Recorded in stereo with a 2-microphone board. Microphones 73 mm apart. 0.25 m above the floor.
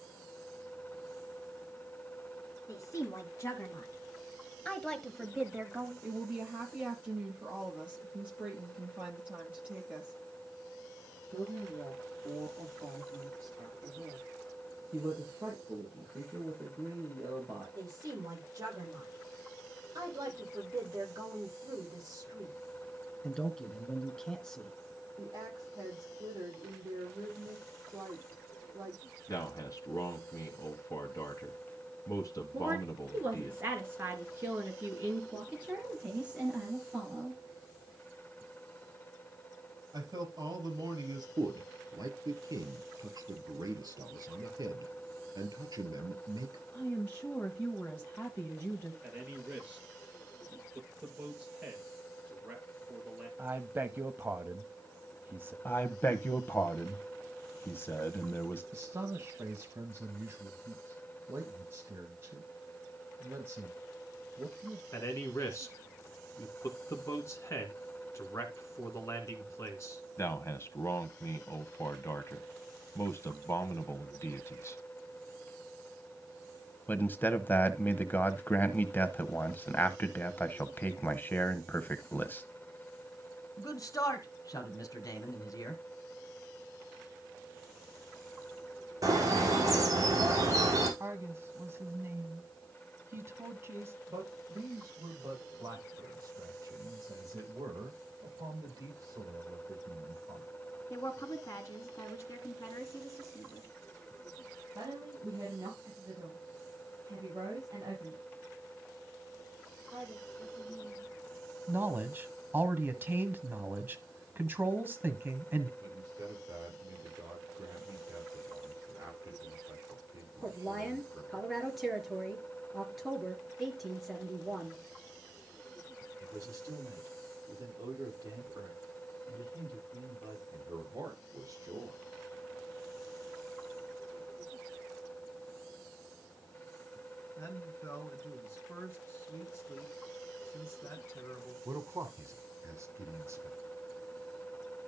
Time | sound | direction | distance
2.7 | a woman speaking | 45° left (ahead or behind) | 3 m
6.0 | a woman speaking | 20° right (ahead or behind) | 6 m
11.3 | a woman speaking | 55° right (ahead or behind) | 9 m
14.9 | a man speaking | 25° right (ahead or behind) | 5.5 m
17.8 | a woman speaking | 45° right (ahead or behind) | 9 m
23.2 | a man speaking | 10° left (ahead or behind) | 3.5 m
25.2 | a woman speaking | 40° right (ahead or behind) | 9 m
29.3 | a man speaking | 45° left (ahead or behind) | 1.8 m
32.5 | a woman speaking | 30° right (ahead or behind) | 4 m
35.3 | a woman speaking | 15° right (ahead or behind) | 4.5 m
39.9 | a man speaking | 55° right (ahead or behind) | 4.5 m
41.4 | a man speaking | 60° right (ahead or behind) | 4.5 m
46.7 | a woman speaking | 20° left (ahead or behind) | 1.4 m
49.0 | a man speaking | 20° right (ahead or behind) | 5.5 m
53.4 | a man speaking | 30° right (ahead or behind) | 1.1 m
55.6 | a man speaking | 30° left (ahead or behind) | 1.4 m
58.7 | a man speaking | 35° right (ahead or behind) | 1.3 m
64.9 | a man speaking | 40° left (ahead or behind) | 2.5 m
70.2 | a man speaking | 40° left (ahead or behind) | 1.2 m
76.9 | a man speaking | 25° left (ahead or behind) | 1.1 m
83.6 | a man speaking | 55° left (ahead or behind) | 2.5 m
89.0 | a bird | 50° right (ahead or behind) | 3.5 m
91.0 | a woman speaking | 35° right (ahead or behind) | 1.4 m
94.1 | a man speaking | 45° right (ahead or behind) | 7 m
100.9 | a woman speaking | 40° left (ahead or behind) | 3.5 m
104.8 | a woman speaking | 50° right (ahead or behind) | 6.5 m
109.9 | a woman speaking | 25° right (ahead or behind) | 8 m
111.7 | a man speaking | 30° right (ahead or behind) | 1.5 m
115.8 | a man speaking | 40° right (ahead or behind) | 6.5 m
120.4 | a woman speaking | centre (ahead or behind) | 4.5 m
126.2 | a man speaking | 40° right (ahead or behind) | 8 m
130.5 | a man speaking | 50° right (ahead or behind) | 4.5 m
137.4 | a man speaking | 35° left (ahead or behind) | 3.5 m
141.7 | a man speaking | 40° right (ahead or behind) | 1.4 m